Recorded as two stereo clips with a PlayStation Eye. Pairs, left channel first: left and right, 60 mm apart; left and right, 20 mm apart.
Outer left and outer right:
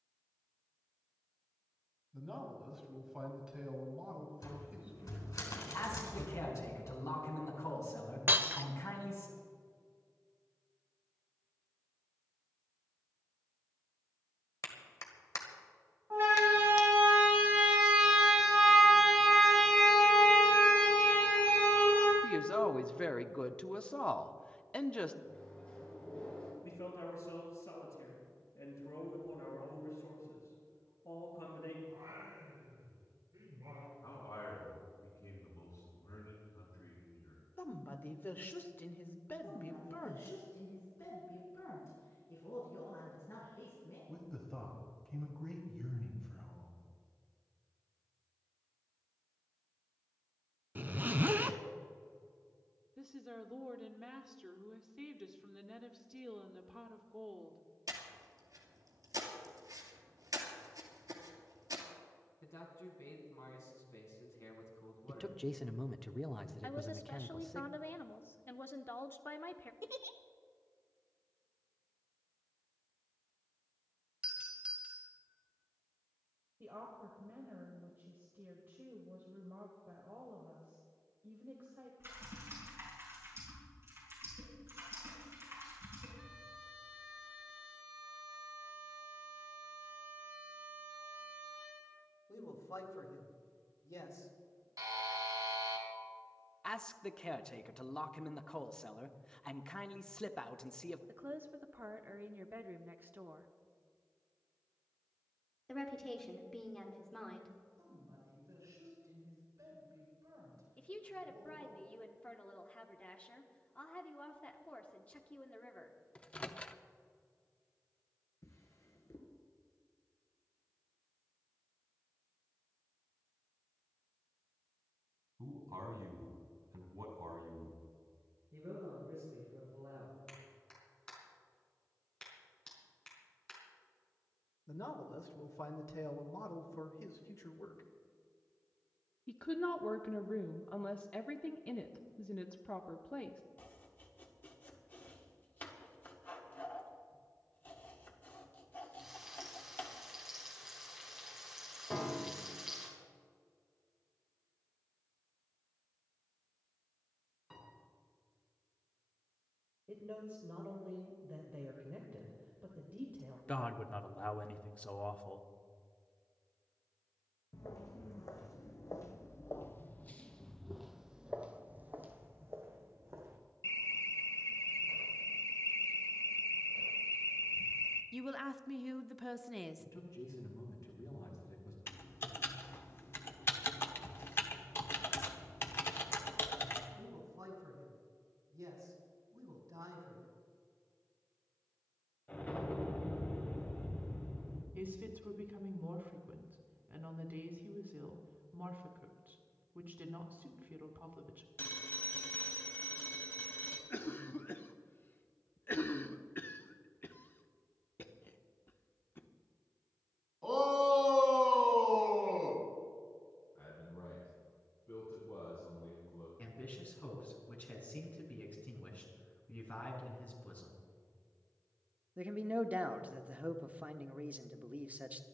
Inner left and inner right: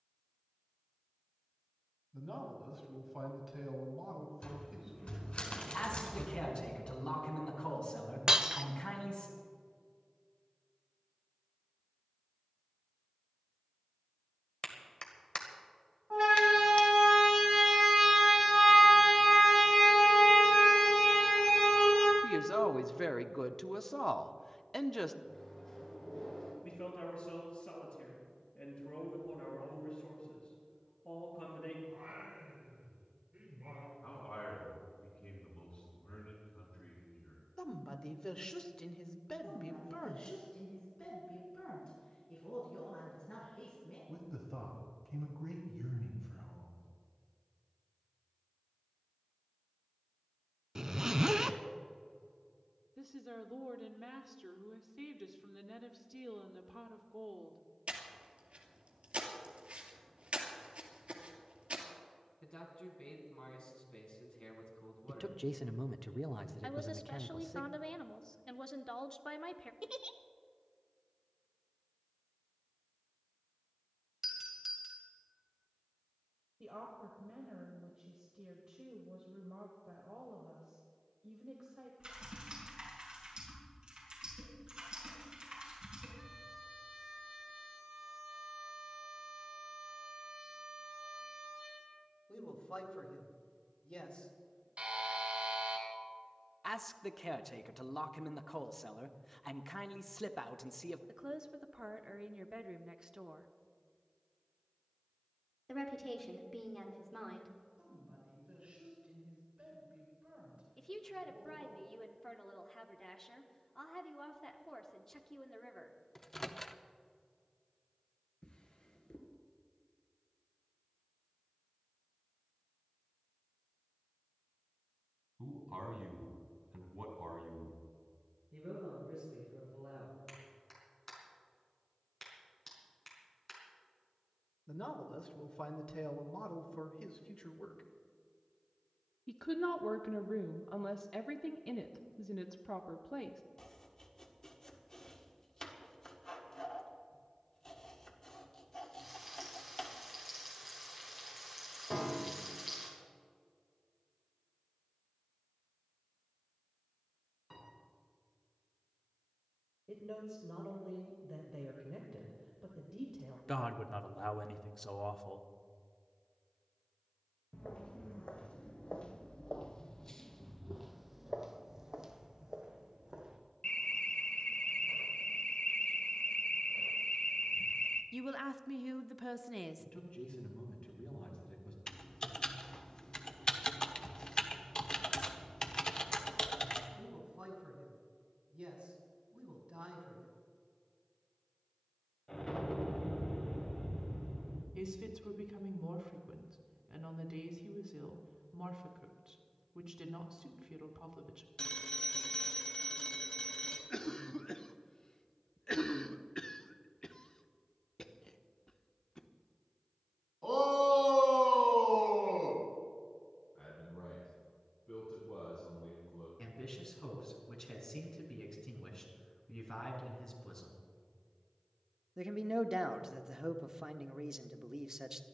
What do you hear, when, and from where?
2.1 s a man speaking: centre (ahead or behind), 4 m; by 5.4 s 30° right (ahead or behind), 4 m
4.4 s a cupboard door: 80° left, 4 m
5.7 s a man speaking: 60° left (ahead or behind), 4.5 m
8.3 s breaking glass: 35° right (ahead or behind), 1.0 m
14.6 s a clap: 60° left (ahead or behind), 1.8 m
16.1 s a siren: 40° right (ahead or behind), 5.5 m; by 22.1 s 40° left (ahead or behind), 6 m
22.2 s a woman speaking: 20° left (ahead or behind), 0.7 m
25.2 s a microwave: 25° left (ahead or behind), 6 m
26.6 s a man speaking: 70° left (ahead or behind), 7.5 m
31.9 s singing: 75° right (ahead or behind), 6.5 m
34.0 s a man speaking: 75° left (ahead or behind), 6.5 m
37.6 s a woman speaking: 35° left (ahead or behind), 1.3 m
39.4 s a woman speaking: 55° left (ahead or behind), 6 m
44.1 s a man speaking: 10° left (ahead or behind), 2.5 m
50.8 s a zipper: 30° right (ahead or behind), 0.8 m
53.0 s a woman speaking: 10° right (ahead or behind), 1.0 m
57.9 s breathing: 80° right, 2 m
62.4 s a man speaking: 55° left (ahead or behind), 4 m
65.1 s a man speaking: 5° left (ahead or behind), 0.8 m
66.6 s a woman speaking: 40° left (ahead or behind), 0.8 m
69.8 s a giggle: 45° right (ahead or behind), 0.7 m
74.2 s a doorbell: 20° right (ahead or behind), 4 m
76.6 s a woman speaking: 35° right (ahead or behind), 2 m
82.0 s typing on a keyboard: 45° right (ahead or behind), 5.5 m
86.2 s a violin: 15° right (ahead or behind), 6 m
92.3 s a man speaking: 65° left (ahead or behind), 2.5 m
94.8 s a buzzer: 85° right, 3.5 m
96.6 s a man speaking: 10° left (ahead or behind), 0.8 m
101.1 s a woman speaking: 35° right (ahead or behind), 0.9 m
105.7 s a woman speaking: 10° left (ahead or behind), 1.6 m
107.8 s a woman speaking: 75° right (ahead or behind), 7.5 m
110.8 s a woman speaking: 25° left (ahead or behind), 1.4 m
116.2 s a microwave: 20° left (ahead or behind), 0.7 m
118.4 s a drawer: 60° left (ahead or behind), 2.5 m
125.4 s a man speaking: 75° right (ahead or behind), 4.5 m
128.5 s a man speaking: 45° right (ahead or behind), 7.5 m
130.3 s a clap: 15° left (ahead or behind), 4.5 m
134.7 s a man speaking: 60° left (ahead or behind), 1.4 m
139.3 s a woman speaking: 20° left (ahead or behind), 0.7 m
143.6 s chopping: 30° left (ahead or behind), 1.6 m
149.0 s frying: 5° right (ahead or behind), 4 m
151.9 s a piano: 15° left (ahead or behind), 2.5 m
157.5 s a piano: 5° right (ahead or behind), 6 m
159.9 s a man speaking: 30° right (ahead or behind), 2.0 m
163.5 s a man speaking: 25° left (ahead or behind), 1.0 m
167.5 s footsteps: 75° left (ahead or behind), 1.8 m; by 173.4 s 45° right (ahead or behind), 1.9 m
173.6 s an alarm: 75° left (ahead or behind), 1.1 m
178.1 s a woman speaking: 5° right (ahead or behind), 0.7 m
179.8 s a man speaking: 70° left (ahead or behind), 4 m
181.9 s typing on a keyboard: 40° left (ahead or behind), 1.1 m
187.0 s a man speaking: 75° right (ahead or behind), 5 m
192.3 s an explosion: 30° left (ahead or behind), 2.5 m
194.8 s a woman speaking: 35° right (ahead or behind), 1.8 m
201.6 s a phone ringing: 40° left (ahead or behind), 2 m
203.9 s a cough: 35° left (ahead or behind), 0.9 m
210.4 s a shout: 5° right (ahead or behind), 5 m
213.6 s a man speaking: 50° left (ahead or behind), 4 m
216.4 s a man speaking: 30° left (ahead or behind), 4.5 m
222.2 s a man speaking: 25° right (ahead or behind), 0.9 m